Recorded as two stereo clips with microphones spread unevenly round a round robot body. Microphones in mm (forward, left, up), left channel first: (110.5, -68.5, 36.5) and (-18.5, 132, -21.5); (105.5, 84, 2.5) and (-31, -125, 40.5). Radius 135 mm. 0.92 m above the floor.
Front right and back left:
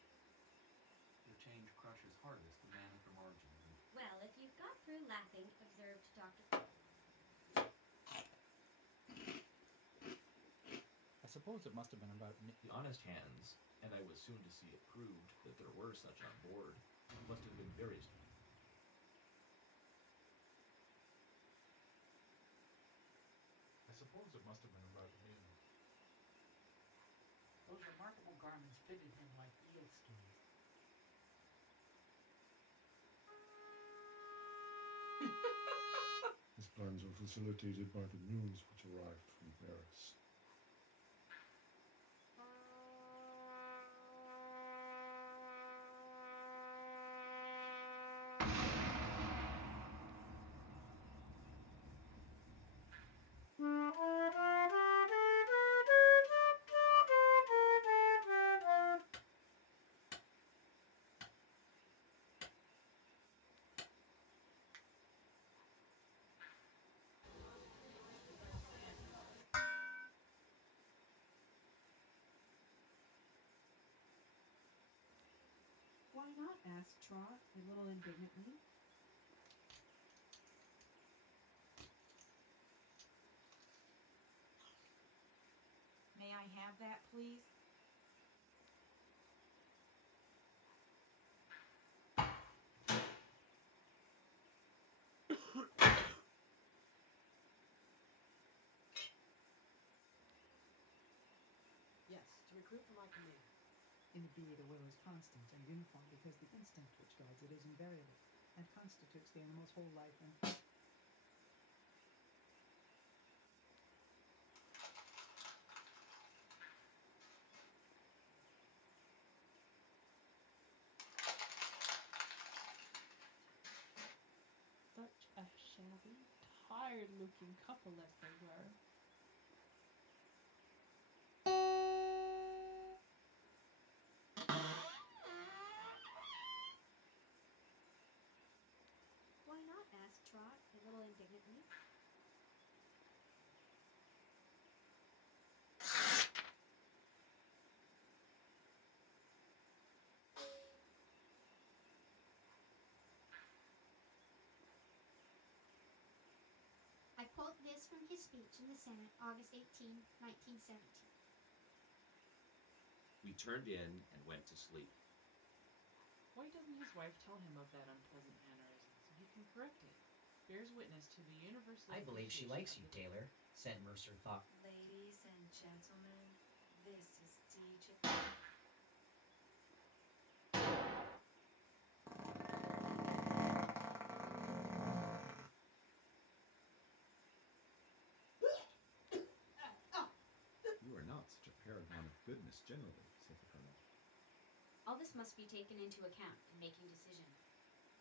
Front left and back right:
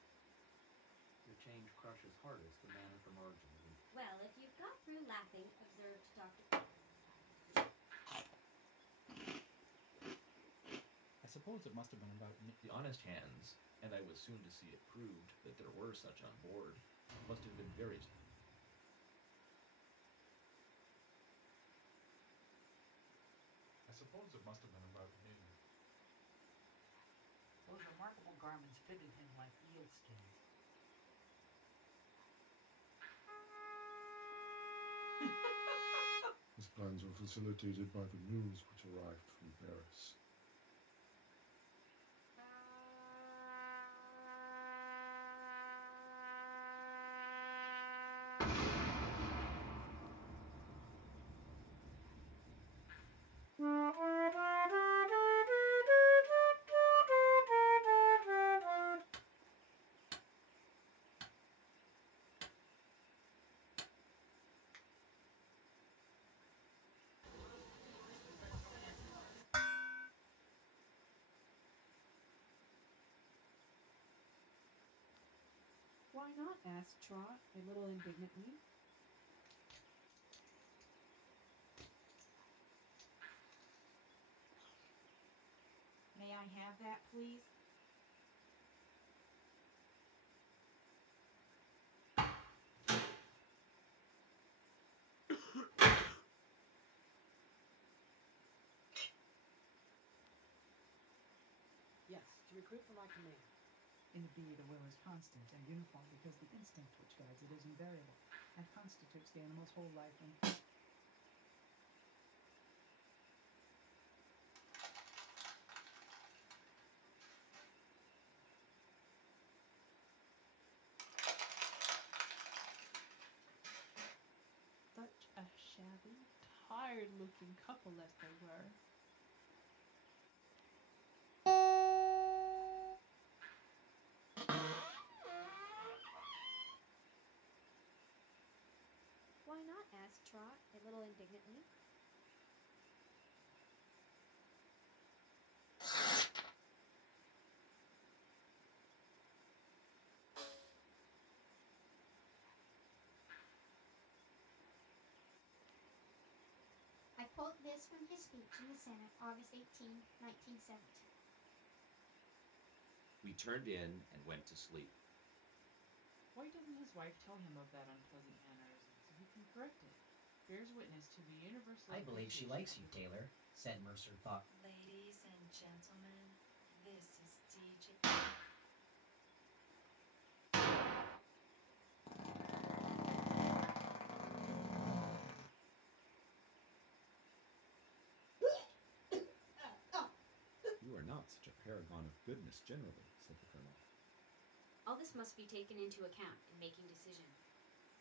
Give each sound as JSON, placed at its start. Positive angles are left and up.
{"t": 1.2, "sound": "a man speaking", "azimuth_deg": 135, "distance_m": 1.4}
{"t": 3.9, "sound": "a woman speaking", "azimuth_deg": 130, "distance_m": 1.4}
{"t": 6.5, "sound": "chopping", "azimuth_deg": -90, "distance_m": 1.0}
{"t": 8.1, "sound": "chewing", "azimuth_deg": -40, "distance_m": 0.6}
{"t": 11.2, "sound": "a man speaking", "azimuth_deg": 90, "distance_m": 0.6}
{"t": 12.6, "sound": "a man speaking", "azimuth_deg": -75, "distance_m": 1.9}
{"t": 17.1, "sound": "an explosion", "azimuth_deg": -80, "distance_m": 3.0}
{"t": 23.9, "sound": "a man speaking", "azimuth_deg": -95, "distance_m": 2.0}
{"t": 27.7, "sound": "a man speaking", "azimuth_deg": -85, "distance_m": 3.0}
{"t": 33.3, "sound": "a trumpet", "azimuth_deg": -70, "distance_m": 2.5}
{"t": 35.2, "sound": "a giggle", "azimuth_deg": 85, "distance_m": 1.4}
{"t": 36.6, "sound": "a man speaking", "azimuth_deg": 165, "distance_m": 0.9}
{"t": 42.4, "sound": "a trumpet", "azimuth_deg": -100, "distance_m": 0.9}
{"t": 48.4, "sound": "an explosion", "azimuth_deg": 140, "distance_m": 1.4}
{"t": 53.6, "sound": "a flute", "azimuth_deg": -45, "distance_m": 0.7}
{"t": 59.1, "sound": "a clunk", "azimuth_deg": -90, "distance_m": 3.0}
{"t": 64.7, "sound": "a finger snap", "azimuth_deg": 145, "distance_m": 0.8}
{"t": 67.2, "sound": "frying", "azimuth_deg": -85, "distance_m": 3.0}
{"t": 69.5, "sound": "dishes clattering", "azimuth_deg": -55, "distance_m": 2.5}
{"t": 76.1, "sound": "a woman speaking", "azimuth_deg": -55, "distance_m": 1.5}
{"t": 79.5, "sound": "chewing", "azimuth_deg": 145, "distance_m": 1.4}
{"t": 86.2, "sound": "a woman speaking", "azimuth_deg": 115, "distance_m": 1.3}
{"t": 92.2, "sound": "a door slam", "azimuth_deg": -90, "distance_m": 1.8}
{"t": 95.3, "sound": "a cough", "azimuth_deg": 65, "distance_m": 0.7}
{"t": 98.9, "sound": "a clink", "azimuth_deg": -90, "distance_m": 1.9}
{"t": 102.1, "sound": "a man speaking", "azimuth_deg": -35, "distance_m": 1.1}
{"t": 104.1, "sound": "a man speaking", "azimuth_deg": -80, "distance_m": 1.5}
{"t": 110.4, "sound": "a snare drum", "azimuth_deg": -130, "distance_m": 1.3}
{"t": 114.5, "sound": "crushing", "azimuth_deg": -95, "distance_m": 1.6}
{"t": 121.0, "sound": "crushing", "azimuth_deg": -80, "distance_m": 0.8}
{"t": 125.0, "sound": "a woman speaking", "azimuth_deg": 135, "distance_m": 0.8}
{"t": 131.5, "sound": "a guitar", "azimuth_deg": 160, "distance_m": 1.1}
{"t": 134.4, "sound": "a cupboard door", "azimuth_deg": 150, "distance_m": 0.8}
{"t": 139.5, "sound": "a woman speaking", "azimuth_deg": -30, "distance_m": 1.0}
{"t": 145.8, "sound": "tearing paper", "azimuth_deg": -15, "distance_m": 0.5}
{"t": 150.4, "sound": "a snare drum", "azimuth_deg": -90, "distance_m": 2.5}
{"t": 157.2, "sound": "a woman speaking", "azimuth_deg": 125, "distance_m": 1.7}
{"t": 163.2, "sound": "a man speaking", "azimuth_deg": -85, "distance_m": 1.0}
{"t": 166.3, "sound": "a woman speaking", "azimuth_deg": 155, "distance_m": 1.2}
{"t": 171.9, "sound": "a man speaking", "azimuth_deg": 160, "distance_m": 1.6}
{"t": 174.5, "sound": "a woman speaking", "azimuth_deg": -60, "distance_m": 2.5}
{"t": 178.0, "sound": "a gunshot", "azimuth_deg": -165, "distance_m": 0.7}
{"t": 182.1, "sound": "a zipper", "azimuth_deg": 75, "distance_m": 0.6}
{"t": 188.4, "sound": "a shout", "azimuth_deg": -50, "distance_m": 1.7}
{"t": 190.8, "sound": "a man speaking", "azimuth_deg": -75, "distance_m": 0.7}
{"t": 194.9, "sound": "a woman speaking", "azimuth_deg": -90, "distance_m": 1.9}